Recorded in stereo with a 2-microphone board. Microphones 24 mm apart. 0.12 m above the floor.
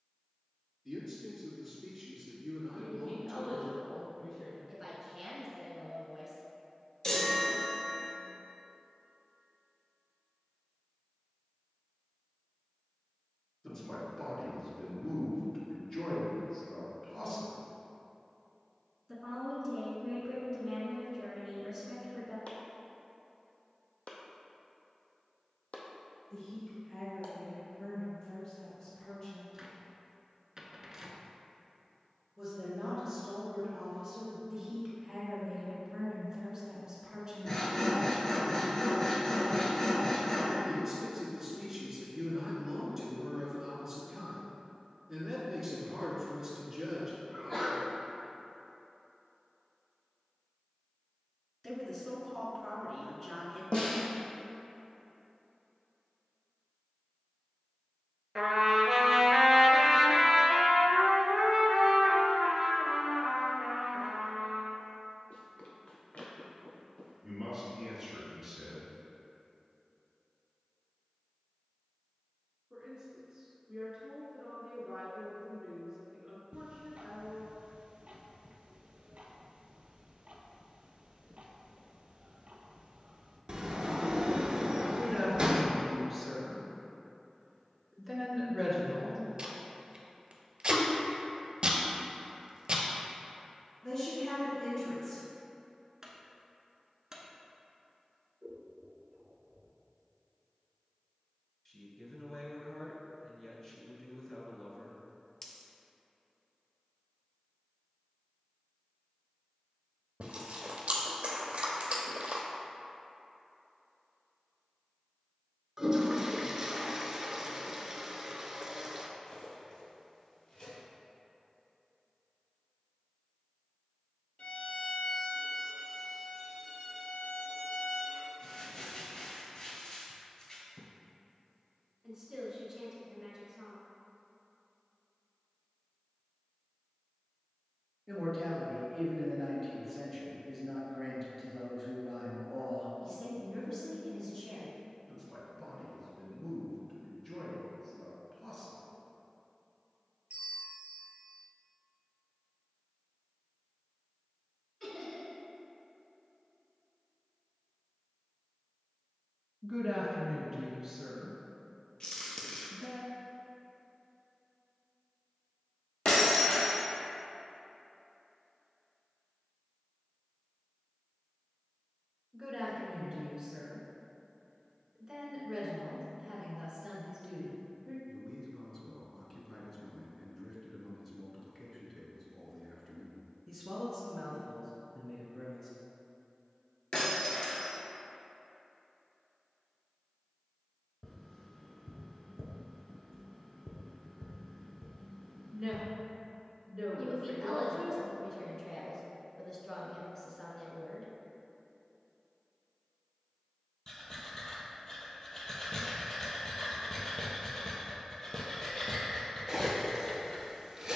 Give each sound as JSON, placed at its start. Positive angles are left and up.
{"t": 0.8, "sound": "a man speaking", "side_deg": 5, "distance_m": 1.7}
{"t": 2.8, "sound": "a woman speaking", "side_deg": 35, "distance_m": 1.4}
{"t": 4.7, "sound": "a woman speaking", "side_deg": -10, "distance_m": 1.1}
{"t": 7.0, "sound": "a chime", "side_deg": 30, "distance_m": 0.7}
{"t": 13.6, "sound": "a man speaking", "side_deg": 30, "distance_m": 1.6}
{"t": 19.1, "sound": "a woman speaking", "side_deg": 5, "distance_m": 1.6}
{"t": 22.5, "sound": "chopping", "side_deg": 70, "distance_m": 0.7}
{"t": 26.3, "sound": "a woman speaking", "side_deg": 55, "distance_m": 1.8}
{"t": 29.5, "sound": "a cupboard door", "side_deg": -25, "distance_m": 0.5}
{"t": 32.4, "sound": "a woman speaking", "side_deg": -10, "distance_m": 1.9}
{"t": 34.5, "sound": "a woman speaking", "side_deg": -30, "distance_m": 1.3}
{"t": 37.5, "sound": "sawing", "side_deg": 25, "distance_m": 0.8}
{"t": 40.6, "sound": "a man speaking", "side_deg": -20, "distance_m": 1.3}
{"t": 47.3, "sound": "a sneeze", "side_deg": 15, "distance_m": 1.7}
{"t": 51.6, "sound": "a woman speaking", "side_deg": 20, "distance_m": 1.1}
{"t": 53.7, "sound": "a snare drum", "side_deg": 50, "distance_m": 1.0}
{"t": 58.4, "sound": "a trumpet", "side_deg": -15, "distance_m": 0.6}
{"t": 65.3, "sound": "running footsteps", "side_deg": 80, "distance_m": 1.2}
{"t": 67.2, "sound": "a man speaking", "side_deg": -10, "distance_m": 1.5}
{"t": 72.7, "sound": "a woman speaking", "side_deg": -30, "distance_m": 1.3}
{"t": 76.5, "sound": "ticking", "side_deg": -70, "distance_m": 0.5}
{"t": 83.5, "sound": "a sliding door", "side_deg": -40, "distance_m": 0.5}
{"t": 84.9, "sound": "a woman speaking", "side_deg": 10, "distance_m": 1.2}
{"t": 89.4, "sound": "tape being pulled", "side_deg": -40, "distance_m": 0.7}
{"t": 93.8, "sound": "a woman speaking", "side_deg": 30, "distance_m": 1.4}
{"t": 96.0, "sound": "a clunk", "side_deg": -20, "distance_m": 0.9}
{"t": 98.4, "sound": "scissors", "side_deg": -45, "distance_m": 0.9}
{"t": 101.7, "sound": "a man speaking", "side_deg": 25, "distance_m": 1.4}
{"t": 105.4, "sound": "a dropped coin", "side_deg": 25, "distance_m": 0.6}
{"t": 110.2, "sound": "chewing", "side_deg": -70, "distance_m": 0.8}
{"t": 115.8, "sound": "a toilet flushing", "side_deg": -25, "distance_m": 0.5}
{"t": 119.3, "sound": "cutlery clinking", "side_deg": 50, "distance_m": 1.6}
{"t": 124.4, "sound": "a violin", "side_deg": 65, "distance_m": 0.7}
{"t": 128.4, "sound": "crumpling", "side_deg": 45, "distance_m": 1.2}
{"t": 132.0, "sound": "a woman speaking", "side_deg": -20, "distance_m": 1.2}
{"t": 138.1, "sound": "a man speaking", "side_deg": 5, "distance_m": 1.7}
{"t": 143.0, "sound": "a woman speaking", "side_deg": 30, "distance_m": 1.5}
{"t": 145.1, "sound": "a man speaking", "side_deg": 20, "distance_m": 1.5}
{"t": 150.3, "sound": "a bell", "side_deg": -70, "distance_m": 0.6}
{"t": 154.8, "sound": "laughter", "side_deg": 20, "distance_m": 1.3}
{"t": 159.6, "sound": "a woman speaking", "side_deg": -15, "distance_m": 1.3}
{"t": 162.0, "sound": "a crack", "side_deg": 40, "distance_m": 0.9}
{"t": 166.1, "sound": "breaking glass", "side_deg": 70, "distance_m": 1.1}
{"t": 172.3, "sound": "a woman speaking", "side_deg": -25, "distance_m": 1.1}
{"t": 178.1, "sound": "a man speaking", "side_deg": 15, "distance_m": 1.1}
{"t": 183.5, "sound": "a man speaking", "side_deg": 10, "distance_m": 1.5}
{"t": 186.9, "sound": "breaking glass", "side_deg": 55, "distance_m": 1.3}
{"t": 191.0, "sound": "tapping", "side_deg": 30, "distance_m": 0.6}
{"t": 195.5, "sound": "a woman speaking", "side_deg": -25, "distance_m": 1.1}
{"t": 197.0, "sound": "a woman speaking", "side_deg": 25, "distance_m": 1.1}
{"t": 203.9, "sound": "breathing", "side_deg": 25, "distance_m": 0.8}
{"t": 209.5, "sound": "cutlery clinking", "side_deg": -25, "distance_m": 0.9}